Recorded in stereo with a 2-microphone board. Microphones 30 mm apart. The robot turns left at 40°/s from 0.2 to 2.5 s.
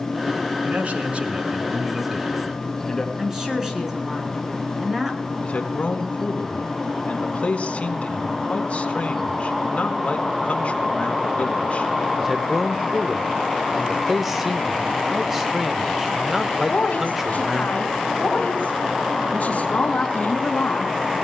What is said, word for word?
You know she answered nothing, only looked at her. And uh, I'm sure she is alive. And that it had grown older, and the place seemed to him quite strange, not like the country around the village. It had grown older, and the place seemed to him quite strange, not like the country around the village. And she's thrown up in her lap.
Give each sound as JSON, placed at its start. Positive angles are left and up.
{"t": 0.6, "sound": "a man speaking", "azimuth_deg": -110, "distance_m": 4.5}
{"t": 3.1, "sound": "a woman speaking", "side_deg": -15, "distance_m": 7.0}
{"t": 5.4, "sound": "a man speaking", "side_deg": 45, "distance_m": 4.5}
{"t": 12.2, "sound": "a man speaking", "side_deg": -10, "distance_m": 1.1}
{"t": 16.7, "sound": "a woman speaking", "side_deg": 50, "distance_m": 4.0}